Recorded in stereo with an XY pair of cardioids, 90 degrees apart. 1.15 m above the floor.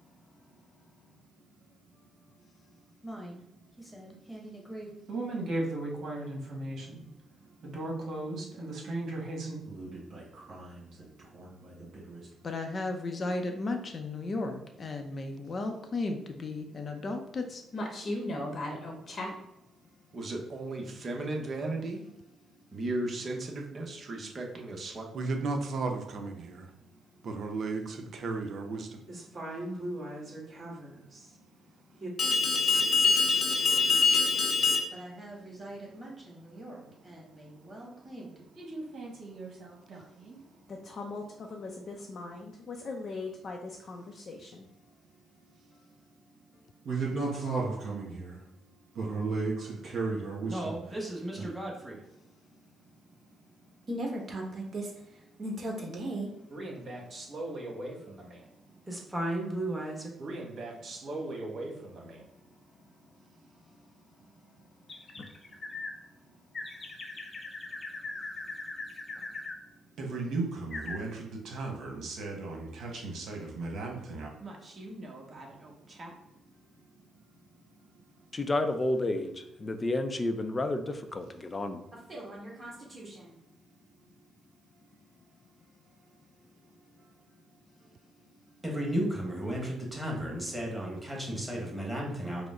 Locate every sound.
3.0 s a woman speaking: 15° left, 1.2 m
5.1 s a woman speaking: 55° right, 1.4 m
9.7 s a man speaking: 50° right, 2 m
12.4 s a woman speaking: 45° left, 0.5 m
17.7 s a woman speaking: 50° left, 0.9 m
20.1 s a man speaking: 35° right, 1.0 m
25.1 s a man speaking: 55° right, 0.7 m
29.1 s a woman speaking: 30° right, 1.9 m
32.2 s an alarm: 60° left, 0.8 m
34.9 s a woman speaking: 10° right, 1.9 m
38.5 s a woman speaking: 55° right, 1.5 m
40.7 s a woman speaking: 55° left, 0.5 m
46.9 s a man speaking: 60° right, 1.9 m
50.5 s a man speaking: 5° left, 1.5 m
53.9 s a woman speaking: 45° right, 1.3 m
56.5 s a man speaking: 40° right, 1.6 m
58.9 s a woman speaking: 5° right, 1.3 m
60.2 s a man speaking: 55° right, 1.6 m
64.9 s a bird: 45° left, 0.6 m
70.0 s a man speaking: 65° right, 1.2 m
74.4 s a woman speaking: 30° right, 1.3 m
78.3 s a man speaking: 30° left, 0.5 m
81.9 s a woman speaking: 20° right, 1.8 m
88.6 s a man speaking: straight ahead, 1.5 m